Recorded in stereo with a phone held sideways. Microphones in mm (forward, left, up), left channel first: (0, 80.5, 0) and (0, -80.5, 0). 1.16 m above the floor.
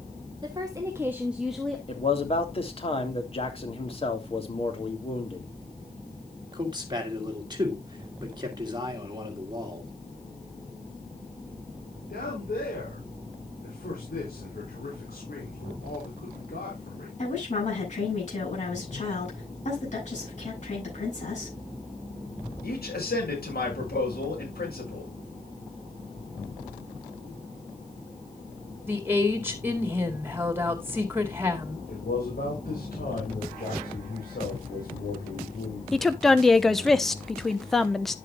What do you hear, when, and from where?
0.4 s a woman speaking: 25° right (ahead or behind), 1.5 m; by 1.8 s 5° left (ahead or behind), 1.4 m
1.9 s a man speaking: 35° left (ahead or behind), 2.5 m
6.5 s a man speaking: 25° right (ahead or behind), 2.5 m
12.1 s a man speaking: 75° left (ahead or behind), 4.5 m
17.2 s a woman speaking: 50° left (ahead or behind), 8 m
22.6 s a man speaking: 80° left, 6.5 m
28.9 s a woman speaking: 15° right (ahead or behind), 2 m
31.9 s a man speaking: 75° left (ahead or behind), 5 m
35.9 s a woman speaking: centre (ahead or behind), 0.8 m